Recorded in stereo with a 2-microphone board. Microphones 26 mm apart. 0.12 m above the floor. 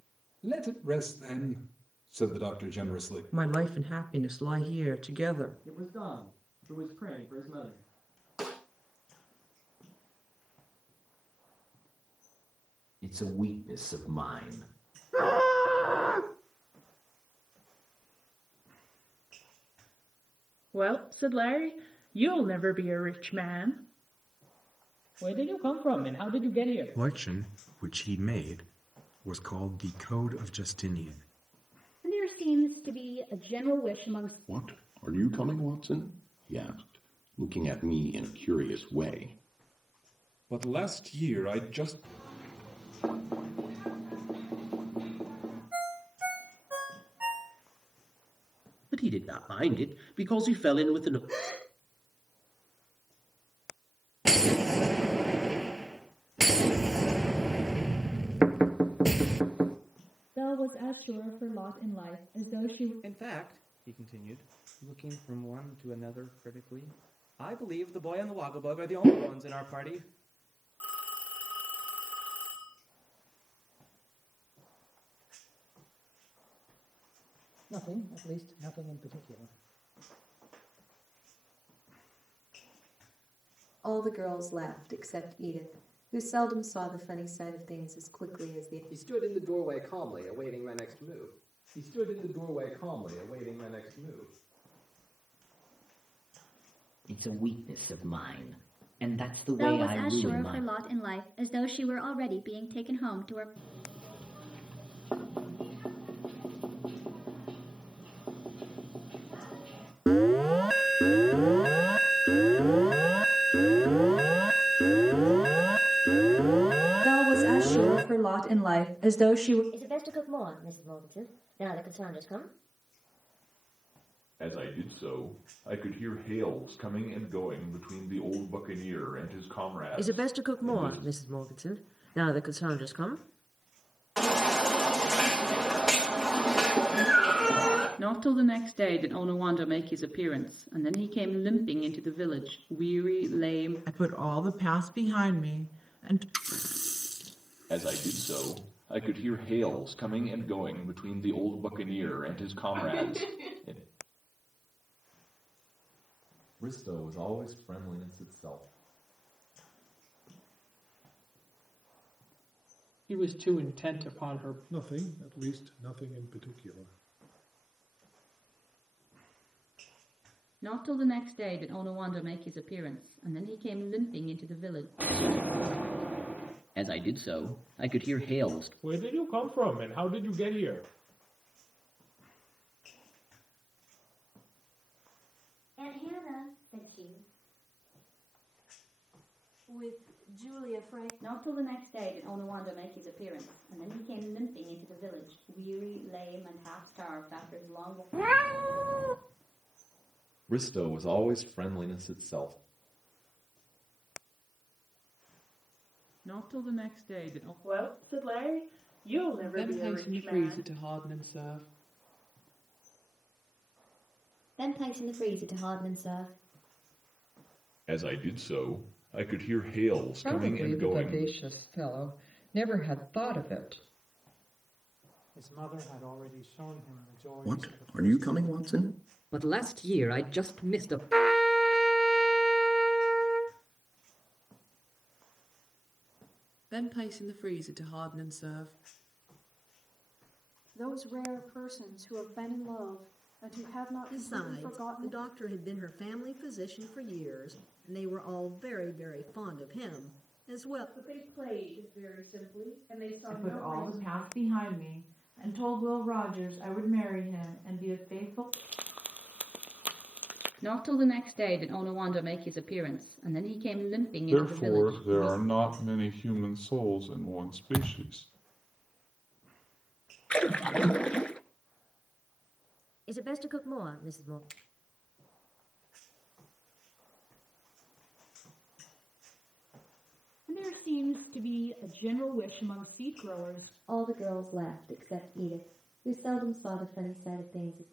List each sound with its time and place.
0.4 s a man speaking: 10° right (ahead or behind), 4 m
3.3 s a woman speaking: 25° right (ahead or behind), 1.6 m
5.7 s a man speaking: 50° right (ahead or behind), 5 m
8.4 s a snare drum: 20° right (ahead or behind), 6.5 m
13.0 s a man speaking: 30° right (ahead or behind), 5 m
15.1 s a scream: 25° left (ahead or behind), 1.6 m
20.7 s a woman speaking: 45° right (ahead or behind), 1.7 m
25.2 s a man speaking: 50° left (ahead or behind), 3.5 m
26.9 s a man speaking: 25° right (ahead or behind), 1.1 m
32.0 s a woman speaking: 45° left (ahead or behind), 2.5 m
34.5 s a man speaking: 40° right (ahead or behind), 2.5 m
40.5 s a man speaking: 10° right (ahead or behind), 3 m
42.0 s knocking: 25° right (ahead or behind), 9 m
45.7 s a ringtone: 75° right (ahead or behind), 4.5 m
48.9 s a man speaking: 30° left (ahead or behind), 1.5 m
51.3 s a gasp: 20° right (ahead or behind), 6 m
54.2 s an explosion: 20° right (ahead or behind), 0.8 m
58.4 s knocking: 45° right (ahead or behind), 1.2 m
60.4 s a woman speaking: 70° left (ahead or behind), 3.5 m
63.0 s a man speaking: 15° right (ahead or behind), 1.9 m
69.0 s a whoosh: 40° left (ahead or behind), 0.5 m
70.8 s a phone ringing: 60° right (ahead or behind), 5 m
77.7 s a man speaking: 15° left (ahead or behind), 3.5 m
83.8 s a woman speaking: centre (ahead or behind), 6.5 m
88.9 s a man speaking: centre (ahead or behind), 7 m
91.8 s a man speaking: 20° right (ahead or behind), 5.5 m
97.1 s a man speaking: 50° right (ahead or behind), 3.5 m
99.6 s a woman speaking: 40° left (ahead or behind), 1.7 m
103.6 s knocking: 60° right (ahead or behind), 3 m
110.1 s an alarm: 5° left (ahead or behind), 0.9 m
117.0 s a woman speaking: 15° right (ahead or behind), 6 m
119.7 s a woman speaking: 60° right (ahead or behind), 3 m
124.4 s a man speaking: 55° right (ahead or behind), 6 m
130.0 s a woman speaking: 15° left (ahead or behind), 1.2 m
134.2 s a baby crying: 5° right (ahead or behind), 7 m
138.0 s a woman speaking: 35° left (ahead or behind), 1.9 m
143.9 s a woman speaking: 25° left (ahead or behind), 1.6 m
146.3 s a running tap: 10° left (ahead or behind), 1.0 m
147.7 s a man speaking: 30° left (ahead or behind), 4 m
152.7 s laughter: 50° right (ahead or behind), 9.5 m
156.6 s a man speaking: 10° right (ahead or behind), 4.5 m
163.1 s a woman speaking: 55° right (ahead or behind), 3.5 m
164.7 s a man speaking: 15° left (ahead or behind), 2 m
170.6 s a woman speaking: 45° right (ahead or behind), 1.8 m
175.0 s an explosion: 70° right (ahead or behind), 6.5 m
176.8 s a man speaking: 45° left (ahead or behind), 1.6 m
178.8 s a man speaking: 65° right (ahead or behind), 3 m
185.8 s a woman speaking: 55° right (ahead or behind), 7.5 m
189.7 s a woman speaking: 15° right (ahead or behind), 7 m
191.2 s a woman speaking: 65° right (ahead or behind), 6 m
198.1 s a cat meowing: 75° right (ahead or behind), 1.5 m
200.5 s a man speaking: 35° right (ahead or behind), 3 m
206.2 s a woman speaking: 30° right (ahead or behind), 1.3 m
207.6 s a woman speaking: 75° right (ahead or behind), 9.5 m
209.6 s a woman speaking: 40° left (ahead or behind), 3 m
214.6 s a woman speaking: 70° right (ahead or behind), 3 m
217.9 s a man speaking: 30° right (ahead or behind), 2.5 m
220.2 s a woman speaking: 50° left (ahead or behind), 2.5 m
225.3 s a man speaking: 10° right (ahead or behind), 4.5 m
227.4 s a man speaking: 10° right (ahead or behind), 1.6 m
229.3 s a man speaking: 25° left (ahead or behind), 1.5 m
231.1 s a trumpet: centre (ahead or behind), 0.8 m
236.7 s a woman speaking: 5° left (ahead or behind), 1.4 m
240.8 s a woman speaking: 15° left (ahead or behind), 5 m
244.1 s a woman speaking: 15° left (ahead or behind), 1.6 m
250.9 s a woman speaking: 65° right (ahead or behind), 7.5 m
253.3 s a woman speaking: 55° right (ahead or behind), 6.5 m
258.5 s frying: 70° right (ahead or behind), 0.5 m
260.6 s a woman speaking: 40° right (ahead or behind), 2 m
264.3 s a man speaking: 30° left (ahead or behind), 2.5 m
267.7 s a thud: 5° right (ahead or behind), 3.5 m
270.3 s a splash: 45° left (ahead or behind), 0.7 m
273.1 s a woman speaking: 20° left (ahead or behind), 1.2 m
274.5 s a finger snap: 20° left (ahead or behind), 4 m
280.5 s a woman speaking: 65° left (ahead or behind), 2.5 m
283.9 s a woman speaking: 45° right (ahead or behind), 3.5 m